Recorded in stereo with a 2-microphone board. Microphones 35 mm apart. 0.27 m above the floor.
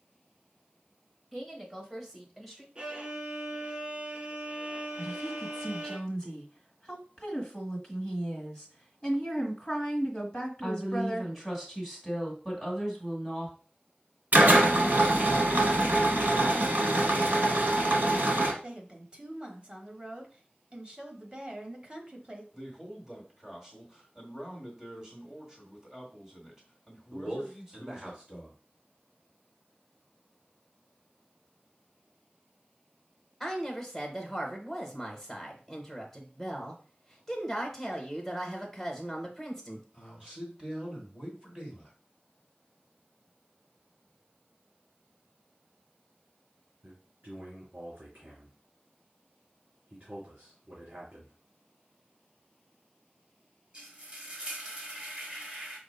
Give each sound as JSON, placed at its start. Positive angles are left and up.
{"t": 1.3, "sound": "a woman speaking", "side_deg": -10, "distance_m": 1.2}
{"t": 2.8, "sound": "a violin", "side_deg": -30, "distance_m": 1.5}
{"t": 5.0, "sound": "a woman speaking", "side_deg": 20, "distance_m": 1.2}
{"t": 10.6, "sound": "a woman speaking", "side_deg": -5, "distance_m": 1.7}
{"t": 14.3, "sound": "a drill", "side_deg": -60, "distance_m": 1.3}
{"t": 18.6, "sound": "a woman speaking", "side_deg": -30, "distance_m": 1.1}
{"t": 22.5, "sound": "a man speaking", "side_deg": -20, "distance_m": 1.4}
{"t": 27.1, "sound": "a man speaking", "side_deg": -20, "distance_m": 1.5}
{"t": 33.4, "sound": "a woman speaking", "side_deg": 0, "distance_m": 0.9}
{"t": 39.9, "sound": "a man speaking", "side_deg": -30, "distance_m": 1.7}
{"t": 46.8, "sound": "a man speaking", "side_deg": -60, "distance_m": 3.0}
{"t": 53.7, "sound": "frying", "side_deg": -30, "distance_m": 1.7}